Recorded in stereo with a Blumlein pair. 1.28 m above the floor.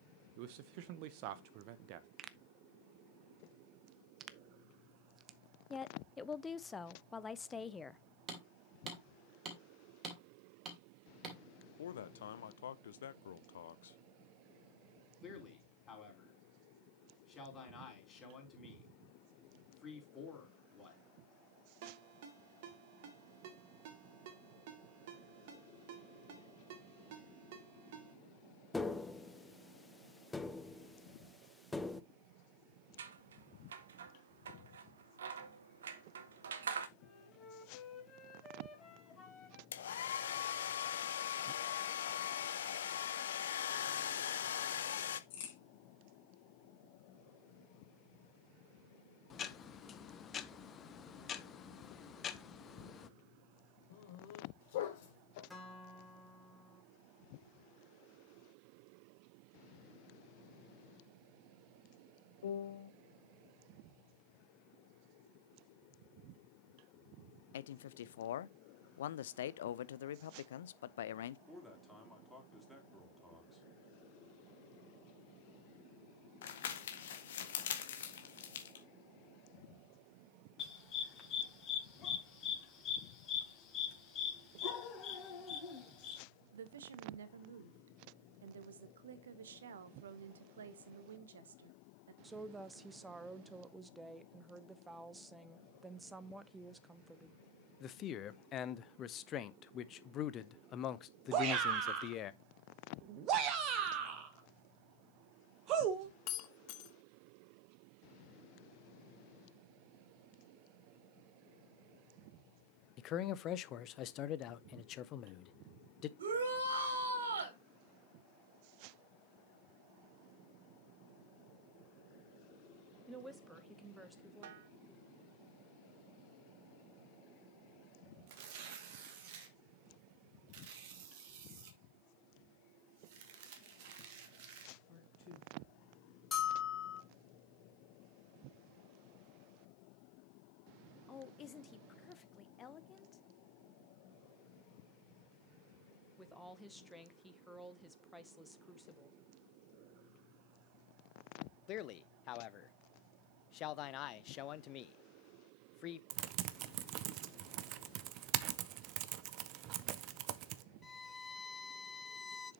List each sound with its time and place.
0.4 s a man speaking: 45° right, 0.6 m
2.2 s a pop: 30° right, 0.6 m
5.7 s a woman speaking: 15° left, 0.6 m
8.3 s hammering: 25° right, 2.5 m
11.8 s a man speaking: 65° left, 0.6 m
15.2 s a man speaking: 20° left, 4.5 m
21.8 s a ringtone: 50° right, 1.9 m
28.7 s tapping: 5° left, 0.5 m
33.0 s scissors: 65° right, 1.0 m
37.0 s a flute: 25° left, 4 m
39.7 s a hair dryer: 65° left, 0.7 m
45.3 s a crack: 50° left, 3.5 m
49.3 s ticking: 25° left, 0.8 m
53.9 s a dog barking: 50° left, 2.5 m
55.5 s a guitar: 5° left, 2.5 m
62.4 s a piano: 65° left, 1.5 m
67.5 s a man speaking: 60° left, 0.5 m
71.5 s a man speaking: straight ahead, 3 m
76.4 s crumpling: 60° left, 1.7 m
80.6 s a dog barking: 30° left, 3 m
86.5 s a woman speaking: 65° right, 1.1 m
92.2 s a woman speaking: 10° right, 0.9 m
97.8 s a man speaking: 30° left, 0.7 m
101.3 s a shout: 35° right, 1.1 m
106.3 s breaking glass: 40° left, 1.0 m
113.0 s a man speaking: 35° left, 0.6 m
116.2 s a shout: 65° right, 3.5 m
123.1 s a woman speaking: 5° right, 1.7 m
124.4 s a snare drum: 55° right, 0.8 m
128.3 s tearing paper: 50° right, 1.5 m
134.9 s a man speaking: 50° left, 3.5 m
136.3 s a bell: 25° left, 4.5 m
141.1 s a woman speaking: 25° left, 0.9 m
146.2 s a woman speaking: straight ahead, 1.0 m
151.7 s a man speaking: 35° left, 0.6 m
156.1 s typing on a keyboard: 40° right, 0.6 m
160.8 s a violin: 10° left, 0.6 m